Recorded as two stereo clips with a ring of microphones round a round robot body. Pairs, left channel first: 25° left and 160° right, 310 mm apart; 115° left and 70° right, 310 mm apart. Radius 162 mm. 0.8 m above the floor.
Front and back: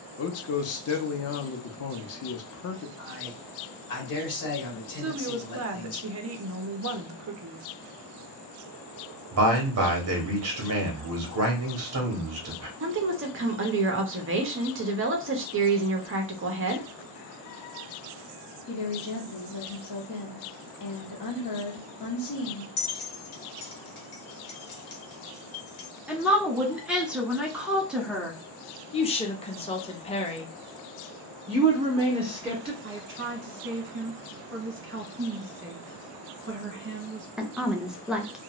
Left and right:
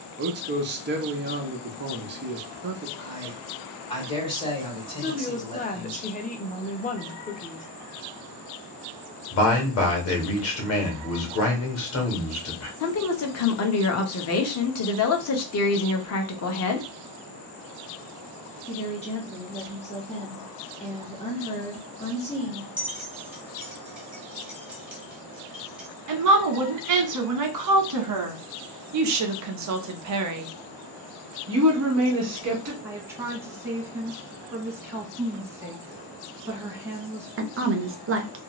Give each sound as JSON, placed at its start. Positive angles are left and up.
{"t": 0.2, "sound": "a man speaking", "azimuth_deg": -15, "distance_m": 0.6}
{"t": 3.0, "sound": "a man speaking", "azimuth_deg": 40, "distance_m": 1.7}
{"t": 5.0, "sound": "a woman speaking", "azimuth_deg": 175, "distance_m": 0.6}
{"t": 9.3, "sound": "a man speaking", "azimuth_deg": 160, "distance_m": 1.2}
{"t": 12.8, "sound": "a woman speaking", "azimuth_deg": 155, "distance_m": 0.8}
{"t": 18.7, "sound": "a woman speaking", "azimuth_deg": 45, "distance_m": 1.2}
{"t": 22.8, "sound": "keys jangling", "azimuth_deg": 20, "distance_m": 1.2}
{"t": 26.1, "sound": "a woman speaking", "azimuth_deg": -70, "distance_m": 0.9}
{"t": 28.9, "sound": "a woman speaking", "azimuth_deg": -45, "distance_m": 0.7}
{"t": 31.5, "sound": "a woman speaking", "azimuth_deg": -70, "distance_m": 1.2}
{"t": 32.8, "sound": "a woman speaking", "azimuth_deg": -145, "distance_m": 1.0}
{"t": 37.4, "sound": "a woman speaking", "azimuth_deg": -70, "distance_m": 0.6}